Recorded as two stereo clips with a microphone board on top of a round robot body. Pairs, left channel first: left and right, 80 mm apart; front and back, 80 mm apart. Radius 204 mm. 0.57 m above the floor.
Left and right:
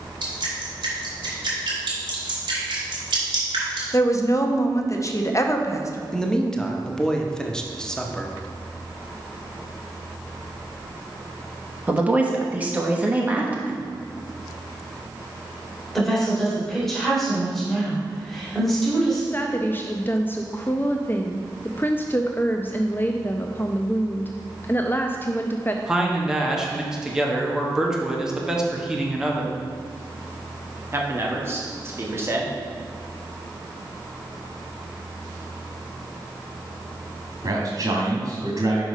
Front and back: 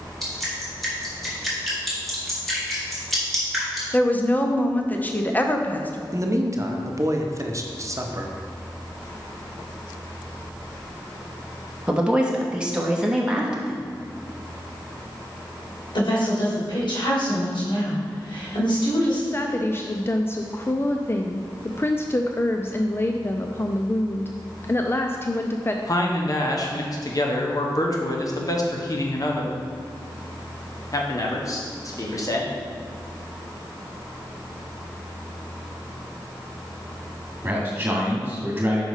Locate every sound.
0.2 s dripping: 90° right, 2.5 m
3.9 s a woman speaking: 60° left, 1.0 m
6.1 s a man speaking: 165° left, 1.0 m
11.9 s a woman speaking: 120° right, 1.2 m
15.9 s a woman speaking: 5° left, 3 m
19.3 s a woman speaking: 40° left, 0.6 m
25.9 s a man speaking: 10° right, 1.5 m
30.9 s a man speaking: 35° right, 1.8 m
37.4 s a man speaking: 115° right, 2 m